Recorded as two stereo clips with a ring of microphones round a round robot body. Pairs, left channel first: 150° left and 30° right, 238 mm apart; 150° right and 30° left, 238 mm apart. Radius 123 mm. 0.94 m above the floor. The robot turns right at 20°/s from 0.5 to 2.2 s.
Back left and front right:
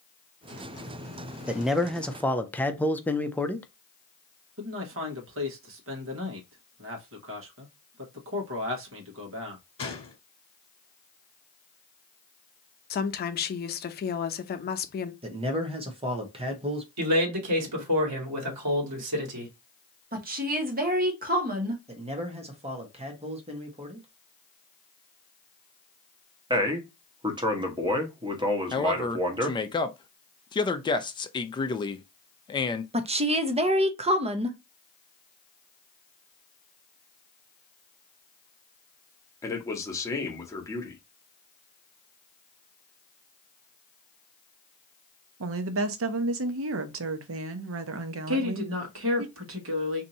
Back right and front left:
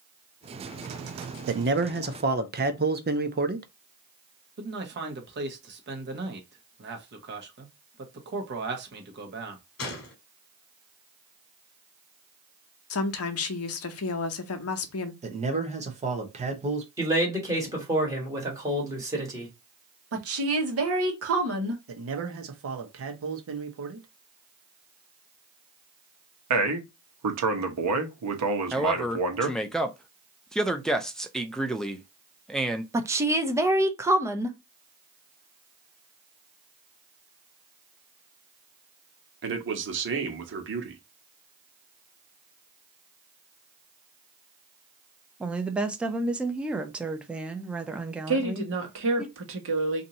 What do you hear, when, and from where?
1.5 s a man speaking: 55° left, 0.5 m; by 3.7 s 70° left, 0.5 m
4.6 s a man speaking: 10° right, 1.2 m
9.8 s a gunshot: 145° right, 1.2 m
12.9 s a woman speaking: 165° right, 0.7 m
15.2 s a man speaking: 5° left, 0.9 m
17.0 s a man speaking: 50° right, 1.4 m
20.1 s a woman speaking: 20° left, 1.3 m
21.9 s a man speaking: 30° left, 1.1 m
26.5 s a man speaking: 40° left, 1.0 m
28.7 s a man speaking: 125° left, 0.5 m
32.9 s a woman speaking: 35° right, 0.6 m
39.4 s a man speaking: 70° left, 1.1 m
45.4 s a woman speaking: 55° right, 0.6 m
48.3 s a woman speaking: straight ahead, 1.3 m